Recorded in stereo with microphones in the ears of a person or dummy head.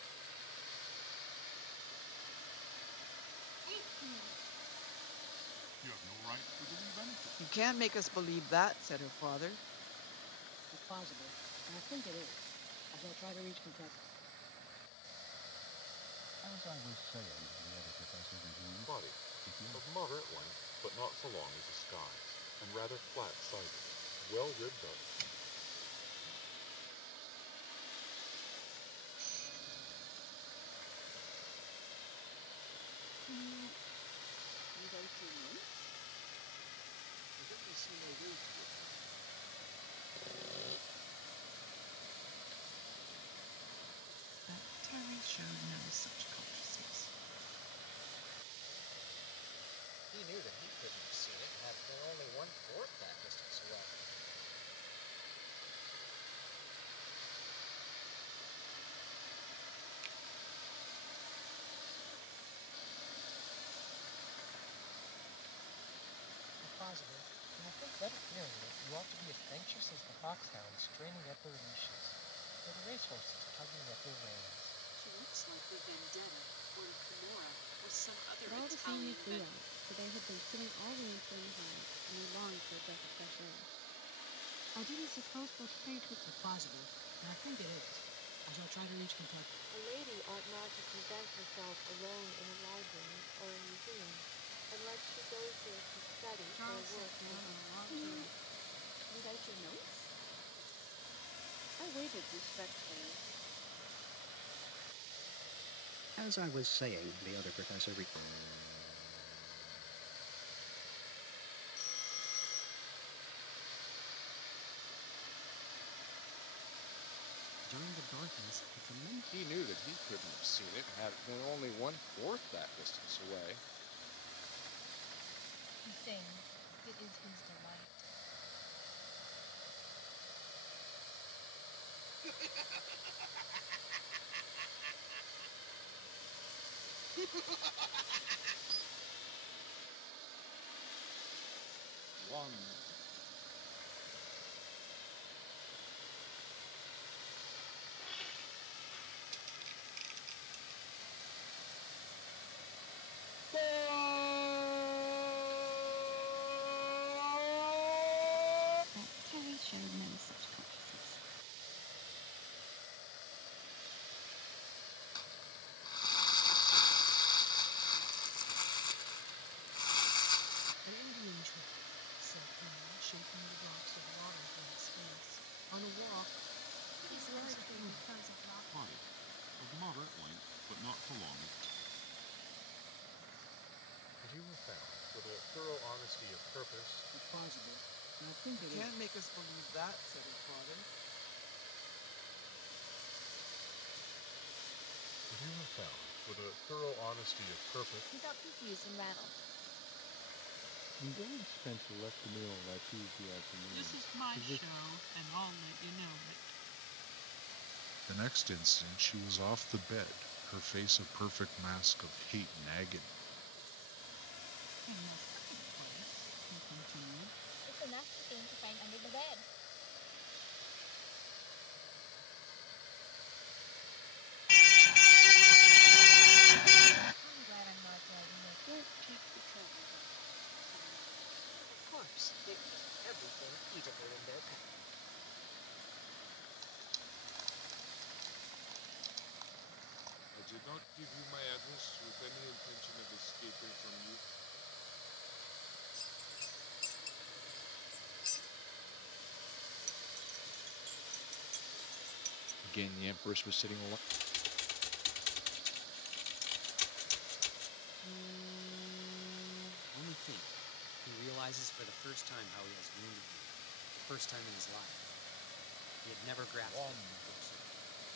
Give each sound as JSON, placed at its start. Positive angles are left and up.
{"t": 3.7, "sound": "a child speaking", "side_deg": -55}
{"t": 5.8, "sound": "a man speaking", "side_deg": -15}
{"t": 7.4, "sound": "a woman speaking", "side_deg": 70}
{"t": 10.7, "sound": "a man speaking", "side_deg": 5}
{"t": 16.4, "sound": "a man speaking", "side_deg": -10}
{"t": 18.9, "sound": "a man speaking", "side_deg": 20}
{"t": 25.2, "sound": "a doorbell", "side_deg": -45}
{"t": 33.3, "sound": "a woman speaking", "side_deg": 65}
{"t": 37.4, "sound": "a man speaking", "side_deg": -80}
{"t": 40.1, "sound": "sawing", "side_deg": 10}
{"t": 44.5, "sound": "a woman speaking", "side_deg": -70}
{"t": 50.1, "sound": "a man speaking", "side_deg": 65}
{"t": 60.0, "sound": "a finger snap", "side_deg": -55}
{"t": 66.6, "sound": "a man speaking", "side_deg": -15}
{"t": 68.0, "sound": "a man speaking", "side_deg": 10}
{"t": 75.0, "sound": "a woman speaking", "side_deg": -90}
{"t": 78.5, "sound": "a woman speaking", "side_deg": -55}
{"t": 84.8, "sound": "a woman speaking", "side_deg": -5}
{"t": 86.3, "sound": "a man speaking", "side_deg": -70}
{"t": 89.7, "sound": "a woman speaking", "side_deg": -10}
{"t": 96.5, "sound": "a woman speaking", "side_deg": -75}
{"t": 97.9, "sound": "a woman speaking", "side_deg": 30}
{"t": 101.8, "sound": "a woman speaking", "side_deg": 5}
{"t": 106.2, "sound": "a man speaking", "side_deg": -45}
{"t": 108.2, "sound": "a guitar", "side_deg": -80}
{"t": 111.8, "sound": "a phone ringing", "side_deg": 35}
{"t": 117.7, "sound": "a man speaking", "side_deg": -55}
{"t": 119.3, "sound": "a man speaking", "side_deg": 45}
{"t": 125.8, "sound": "a woman speaking", "side_deg": 50}
{"t": 132.2, "sound": "laughter", "side_deg": -50}
{"t": 138.7, "sound": "breaking glass", "side_deg": -30}
{"t": 142.2, "sound": "a man speaking", "side_deg": -20}
{"t": 148.0, "sound": "laughter", "side_deg": 5}
{"t": 149.3, "sound": "crushing", "side_deg": -40}
{"t": 153.5, "sound": "a shout", "side_deg": 25}
{"t": 158.9, "sound": "a woman speaking", "side_deg": -35}
{"t": 165.2, "sound": "crumpling", "side_deg": 25}
{"t": 170.8, "sound": "a woman speaking", "side_deg": -80}
{"t": 177.0, "sound": "a woman speaking", "side_deg": -80}
{"t": 178.7, "sound": "a man speaking", "side_deg": -40}
{"t": 181.6, "sound": "a microwave", "side_deg": -55}
{"t": 184.2, "sound": "a man speaking", "side_deg": 20}
{"t": 187.1, "sound": "a man speaking", "side_deg": -85}
{"t": 188.6, "sound": "a woman speaking", "side_deg": 80}
{"t": 195.3, "sound": "a man speaking", "side_deg": 20}
{"t": 198.1, "sound": "a woman speaking", "side_deg": 30}
{"t": 201.0, "sound": "a man speaking", "side_deg": 15}
{"t": 203.7, "sound": "a woman speaking", "side_deg": -90}
{"t": 208.1, "sound": "a man speaking", "side_deg": -70}
{"t": 214.9, "sound": "a woman speaking", "side_deg": -90}
{"t": 217.7, "sound": "a woman speaking", "side_deg": 30}
{"t": 224.5, "sound": "a car horn", "side_deg": 70}
{"t": 227.2, "sound": "a woman speaking", "side_deg": -50}
{"t": 228.7, "sound": "a woman speaking", "side_deg": -50}
{"t": 231.7, "sound": "a man speaking", "side_deg": 65}
{"t": 236.6, "sound": "frying", "side_deg": -20}
{"t": 240.3, "sound": "a man speaking", "side_deg": 65}
{"t": 245.9, "sound": "a bell", "side_deg": 20}
{"t": 249.9, "sound": "keys jangling", "side_deg": -75}
{"t": 252.6, "sound": "a man speaking", "side_deg": 35}
{"t": 254.1, "sound": "typing on a keyboard", "side_deg": 55}
{"t": 258.0, "sound": "a phone buzzing", "side_deg": 20}
{"t": 259.9, "sound": "a man speaking", "side_deg": 85}
{"t": 266.6, "sound": "a man speaking", "side_deg": -15}